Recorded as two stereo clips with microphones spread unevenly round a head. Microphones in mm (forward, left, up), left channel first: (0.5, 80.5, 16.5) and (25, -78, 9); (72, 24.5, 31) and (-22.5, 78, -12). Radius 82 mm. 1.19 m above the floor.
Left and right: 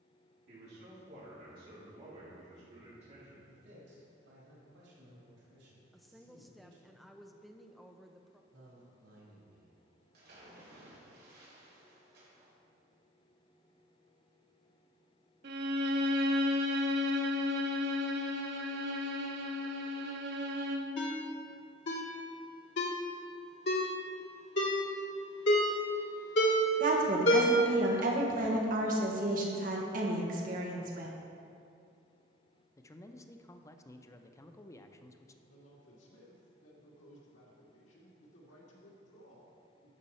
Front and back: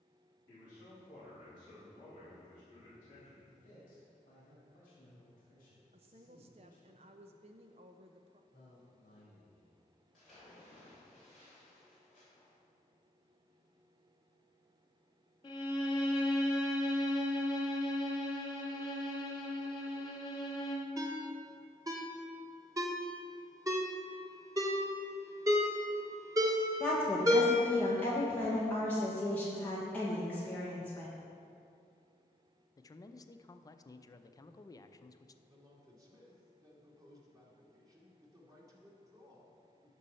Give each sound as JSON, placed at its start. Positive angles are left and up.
{"t": 0.5, "sound": "a man speaking", "azimuth_deg": -105, "distance_m": 3.5}
{"t": 3.4, "sound": "a man speaking", "azimuth_deg": -65, "distance_m": 2.5}
{"t": 5.9, "sound": "a woman speaking", "azimuth_deg": -170, "distance_m": 0.5}
{"t": 8.5, "sound": "a man speaking", "azimuth_deg": -80, "distance_m": 3.0}
{"t": 10.1, "sound": "a splash", "azimuth_deg": -115, "distance_m": 3.5}
{"t": 15.4, "sound": "a violin", "azimuth_deg": -70, "distance_m": 0.9}
{"t": 21.0, "sound": "a ringtone", "azimuth_deg": 85, "distance_m": 1.7}
{"t": 26.8, "sound": "a woman speaking", "azimuth_deg": -115, "distance_m": 1.5}
{"t": 32.8, "sound": "a man speaking", "azimuth_deg": 25, "distance_m": 0.6}
{"t": 35.4, "sound": "a man speaking", "azimuth_deg": 95, "distance_m": 2.5}